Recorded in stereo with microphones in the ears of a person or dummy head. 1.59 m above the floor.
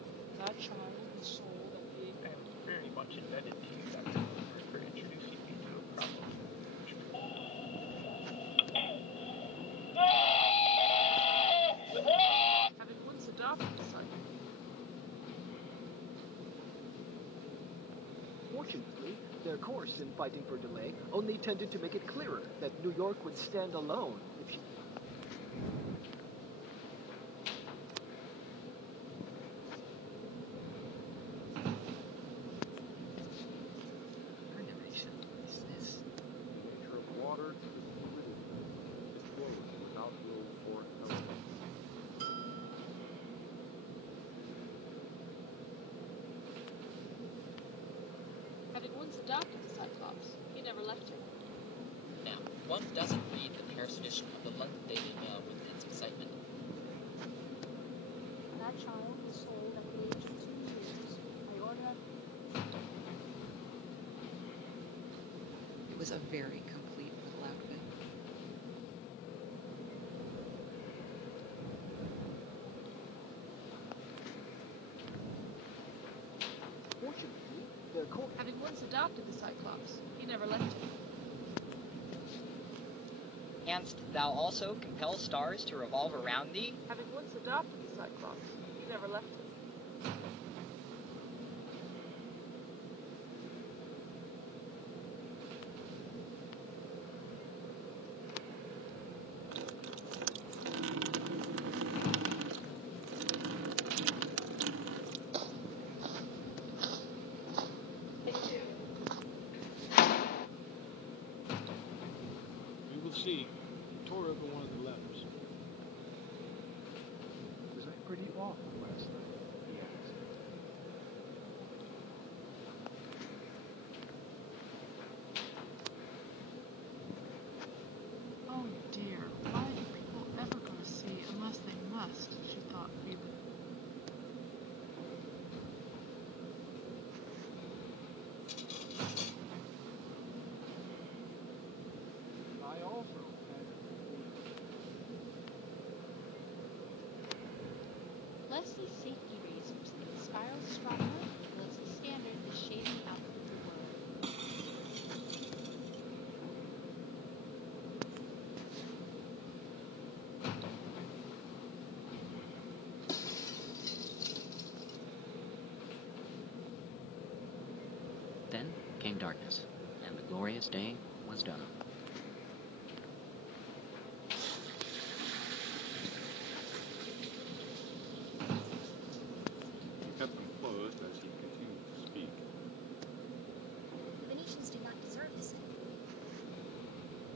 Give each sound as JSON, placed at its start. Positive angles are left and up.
{"t": 0.4, "sound": "a woman speaking", "side_deg": -40}
{"t": 2.2, "sound": "a man speaking", "side_deg": 40}
{"t": 7.1, "sound": "a baby crying", "side_deg": 35}
{"t": 12.8, "sound": "a woman speaking", "side_deg": -85}
{"t": 18.5, "sound": "a man speaking", "side_deg": -15}
{"t": 34.5, "sound": "a man speaking", "side_deg": -15}
{"t": 36.5, "sound": "a man speaking", "side_deg": 70}
{"t": 42.2, "sound": "a bell", "side_deg": -45}
{"t": 48.7, "sound": "a woman speaking", "side_deg": 35}
{"t": 52.2, "sound": "a man speaking", "side_deg": 40}
{"t": 58.6, "sound": "a woman speaking", "side_deg": 75}
{"t": 65.9, "sound": "a woman speaking", "side_deg": -50}
{"t": 77.0, "sound": "a man speaking", "side_deg": 20}
{"t": 78.4, "sound": "a woman speaking", "side_deg": -60}
{"t": 83.7, "sound": "a man speaking", "side_deg": 5}
{"t": 86.9, "sound": "a woman speaking", "side_deg": -15}
{"t": 99.5, "sound": "dripping", "side_deg": -80}
{"t": 105.3, "sound": "footsteps", "side_deg": -40}
{"t": 108.3, "sound": "a door slam", "side_deg": 50}
{"t": 112.9, "sound": "a man speaking", "side_deg": 40}
{"t": 117.7, "sound": "a man speaking", "side_deg": -20}
{"t": 128.5, "sound": "a woman speaking", "side_deg": -15}
{"t": 138.5, "sound": "cutlery clinking", "side_deg": 45}
{"t": 142.5, "sound": "a man speaking", "side_deg": -15}
{"t": 148.5, "sound": "a woman speaking", "side_deg": 40}
{"t": 154.2, "sound": "breaking glass", "side_deg": -35}
{"t": 163.1, "sound": "breaking glass", "side_deg": 20}
{"t": 168.5, "sound": "a man speaking", "side_deg": 10}
{"t": 174.4, "sound": "a toilet flushing", "side_deg": -65}
{"t": 180.1, "sound": "a man speaking", "side_deg": -45}
{"t": 184.2, "sound": "a woman speaking", "side_deg": -90}